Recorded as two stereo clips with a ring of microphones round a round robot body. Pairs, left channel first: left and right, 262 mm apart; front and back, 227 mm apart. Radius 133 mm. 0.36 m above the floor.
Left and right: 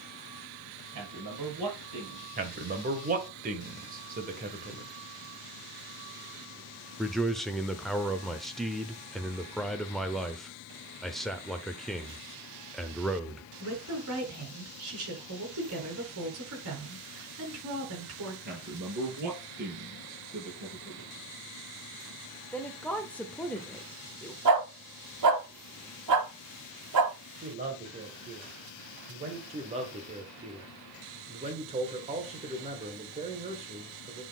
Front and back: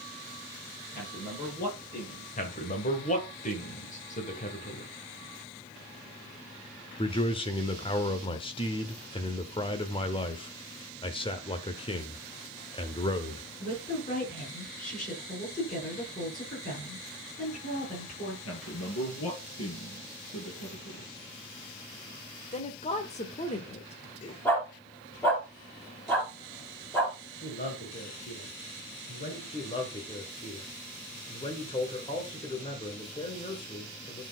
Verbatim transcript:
Can't remember what things. Can't remember what things, said the caterpillar. Rejoicing in the power of my steed and in the pride of my life, I sat like a king and rode. With the right hand she should hold together the folds of her gown and draw them toward him. Can't remember what things, said the caterpillar. Then if God supported it, he loved the girl Peter. When he loved the girl Peter. When he told her all she could remember in the very nursery of the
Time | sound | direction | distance
0.9 | a man speaking | 60° right | 6.5 m
2.4 | a man speaking | 45° right | 1.9 m
7.0 | a man speaking | 5° left | 0.8 m
13.6 | a woman speaking | 60° right | 5 m
18.4 | a man speaking | 35° right | 7 m
22.5 | a woman speaking | 10° left | 1.0 m
24.4 | a dog barking | 85° right | 1.9 m
27.4 | a man speaking | 45° right | 2 m
29.5 | a man speaking | 50° right | 1.6 m